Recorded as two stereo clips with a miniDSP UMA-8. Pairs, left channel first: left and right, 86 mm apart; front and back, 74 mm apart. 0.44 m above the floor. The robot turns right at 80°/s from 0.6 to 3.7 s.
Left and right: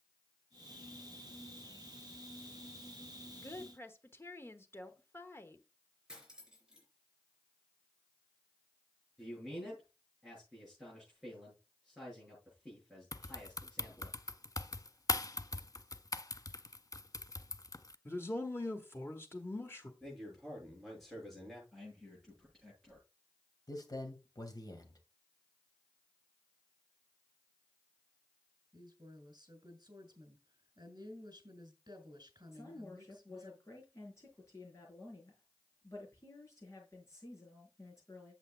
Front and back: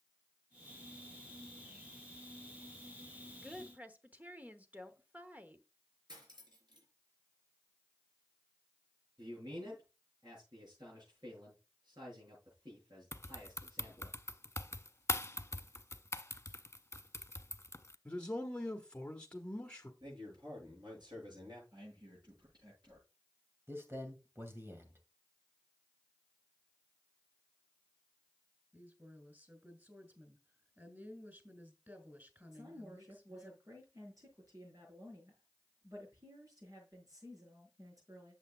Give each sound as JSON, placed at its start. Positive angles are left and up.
{"t": 3.4, "sound": "a woman speaking", "azimuth_deg": 100, "distance_m": 0.9}
{"t": 6.1, "sound": "cutlery clinking", "azimuth_deg": -170, "distance_m": 3.5}
{"t": 9.2, "sound": "a man speaking", "azimuth_deg": -175, "distance_m": 7.0}
{"t": 13.1, "sound": "typing on a keyboard", "azimuth_deg": 50, "distance_m": 0.5}
{"t": 18.1, "sound": "a man speaking", "azimuth_deg": 60, "distance_m": 1.3}
{"t": 20.0, "sound": "a man speaking", "azimuth_deg": 180, "distance_m": 8.0}
{"t": 21.7, "sound": "a man speaking", "azimuth_deg": 180, "distance_m": 7.5}
{"t": 23.7, "sound": "a man speaking", "azimuth_deg": 125, "distance_m": 2.0}
{"t": 28.7, "sound": "a woman speaking", "azimuth_deg": -120, "distance_m": 2.5}
{"t": 32.5, "sound": "a woman speaking", "azimuth_deg": 145, "distance_m": 6.0}